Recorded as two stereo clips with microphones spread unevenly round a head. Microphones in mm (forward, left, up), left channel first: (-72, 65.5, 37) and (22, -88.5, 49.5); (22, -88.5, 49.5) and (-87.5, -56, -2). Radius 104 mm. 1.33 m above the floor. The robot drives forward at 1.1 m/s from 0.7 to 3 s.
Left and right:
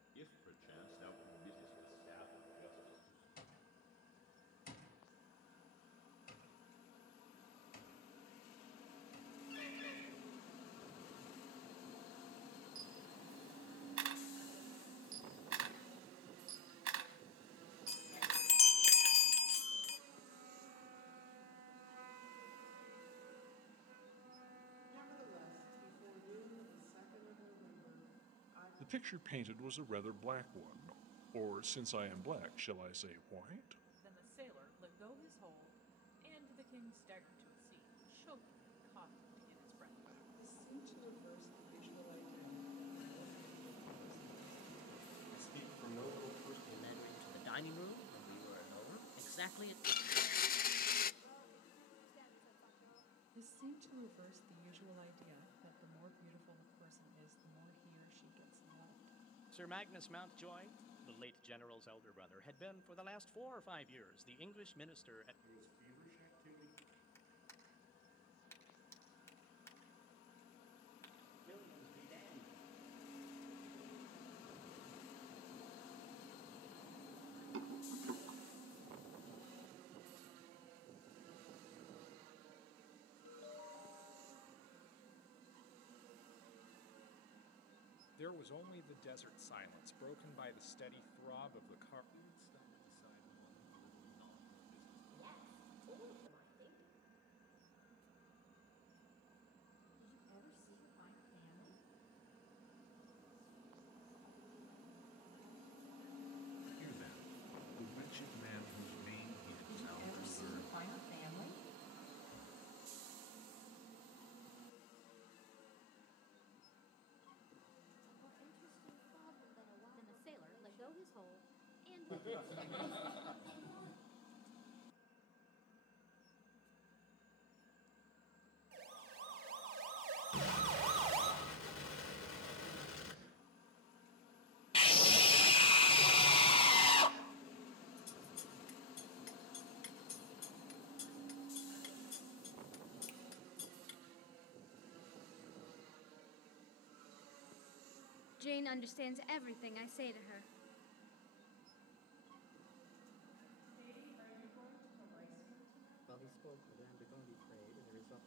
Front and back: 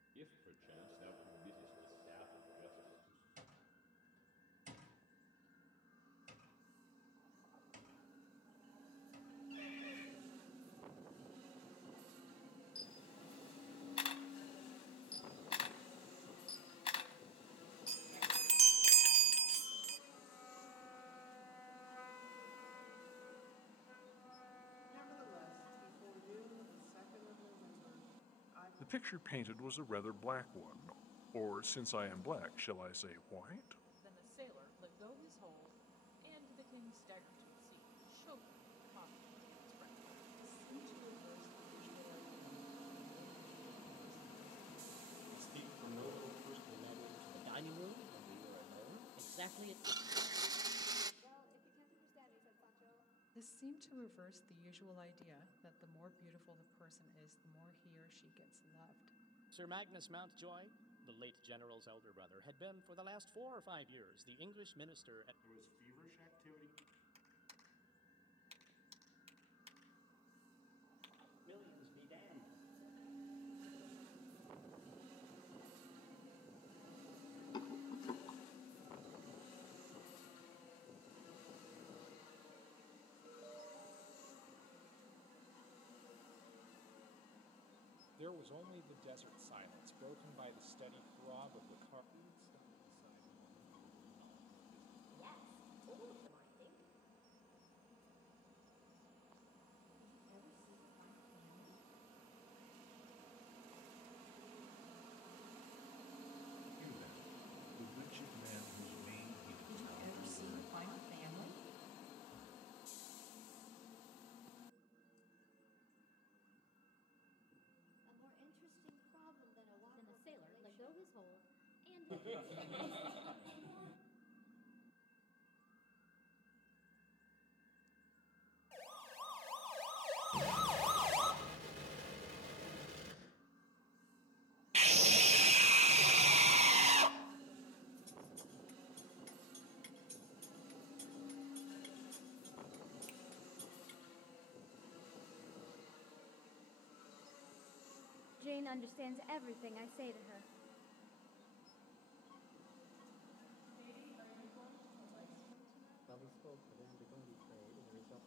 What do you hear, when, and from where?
0.1 s a man speaking: 130° left, 1.4 m; by 3.3 s 160° left, 3.5 m
3.4 s an alarm clock: 160° left, 4 m
9.5 s a bird: 125° left, 8 m
12.8 s a camera shutter: 60° right, 1.3 m
17.9 s a chime: 150° left, 0.9 m
20.1 s a flute: 105° right, 4.5 m
24.9 s a woman speaking: 115° right, 7 m
28.8 s a man speaking: 105° right, 0.6 m
34.0 s a woman speaking: 135° right, 2.5 m
40.4 s a woman speaking: 170° left, 6.5 m
45.3 s a man speaking: 160° right, 8.5 m
46.7 s a man speaking: 130° left, 0.9 m
49.8 s a blender: 140° left, 0.5 m
51.2 s a woman speaking: 95° left, 4 m
53.4 s a woman speaking: 110° right, 1.8 m
59.5 s a man speaking: 155° right, 0.6 m
65.4 s a man speaking: 100° right, 9.5 m
66.8 s a clap: 160° right, 5.5 m
71.5 s a man speaking: 155° right, 3 m
77.5 s a rattle: 75° right, 2 m
83.2 s a ringtone: 100° left, 3.5 m
88.2 s a man speaking: 140° left, 0.7 m
92.1 s a man speaking: 125° left, 4 m
95.1 s a woman speaking: 125° right, 4.5 m
100.0 s a woman speaking: 140° left, 4.5 m
106.8 s a man speaking: 130° left, 2.5 m
109.7 s a woman speaking: 155° left, 6 m
112.3 s tapping: 75° left, 2 m
118.0 s a woman speaking: 175° right, 3.5 m
120.0 s a woman speaking: 30° left, 0.8 m
122.1 s laughter: 175° right, 1.3 m
128.7 s a siren: 90° right, 6.5 m; by 131.3 s 115° right, 4 m
130.3 s an explosion: 120° left, 4.5 m
134.7 s a scream: straight behind, 1.3 m
138.0 s scissors: 110° left, 2.5 m
143.1 s a finger snap: 170° left, 1.5 m
148.4 s a woman speaking: 100° left, 0.6 m
153.8 s a woman speaking: 135° right, 9.5 m
156.1 s a man speaking: 70° left, 1.4 m